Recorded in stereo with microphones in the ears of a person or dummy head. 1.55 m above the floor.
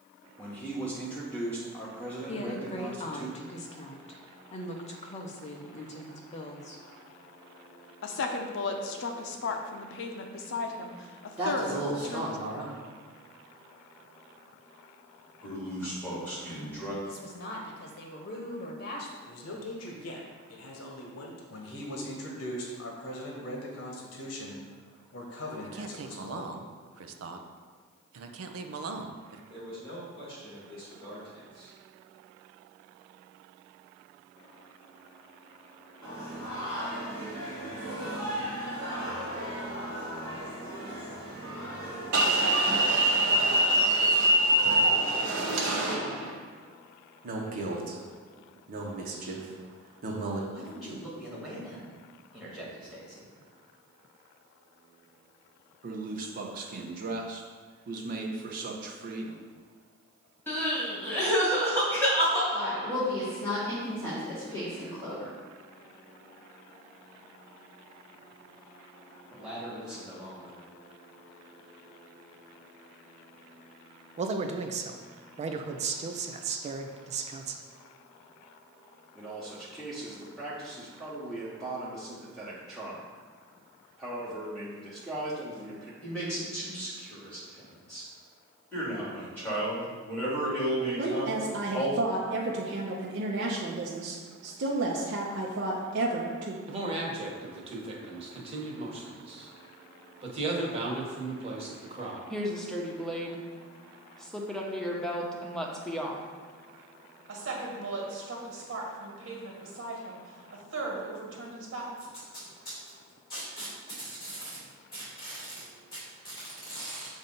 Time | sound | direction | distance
0.4 | a man speaking | 10° left (ahead or behind) | 0.9 m
2.3 | a woman speaking | 30° left (ahead or behind) | 0.8 m
8.0 | a woman speaking | 60° left (ahead or behind) | 0.7 m
11.4 | a man speaking | 10° right (ahead or behind) | 1.6 m
15.4 | a man speaking | 5° left (ahead or behind) | 2.5 m
17.0 | a woman speaking | 60° left (ahead or behind) | 0.8 m
19.3 | a man speaking | 80° left | 0.8 m
21.5 | a man speaking | 60° left (ahead or behind) | 1.2 m
25.6 | a man speaking | 70° right (ahead or behind) | 0.5 m
29.5 | a man speaking | 25° left (ahead or behind) | 2.5 m
36.0 | singing | 20° left (ahead or behind) | 2.5 m
42.1 | an alarm | 80° right | 1.5 m
47.2 | a man speaking | 50° right (ahead or behind) | 1.0 m
50.5 | a man speaking | 5° right (ahead or behind) | 2 m
55.8 | a man speaking | 45° right (ahead or behind) | 0.8 m
60.5 | crying | 5° left (ahead or behind) | 2 m
62.5 | a woman speaking | 10° left (ahead or behind) | 2 m
69.3 | a man speaking | 10° right (ahead or behind) | 1.3 m
74.2 | a man speaking | 40° right (ahead or behind) | 0.5 m
79.2 | a man speaking | 5° left (ahead or behind) | 1.0 m
86.0 | a man speaking | centre (ahead or behind) | 2.5 m
88.7 | a man speaking | 10° left (ahead or behind) | 3 m
91.0 | a woman speaking | 50° right (ahead or behind) | 0.8 m
96.7 | a man speaking | 30° right (ahead or behind) | 1.2 m
102.3 | a woman speaking | 5° left (ahead or behind) | 0.8 m
107.3 | a woman speaking | 70° right (ahead or behind) | 1.7 m
112.0 | tape being pulled | 25° left (ahead or behind) | 2.5 m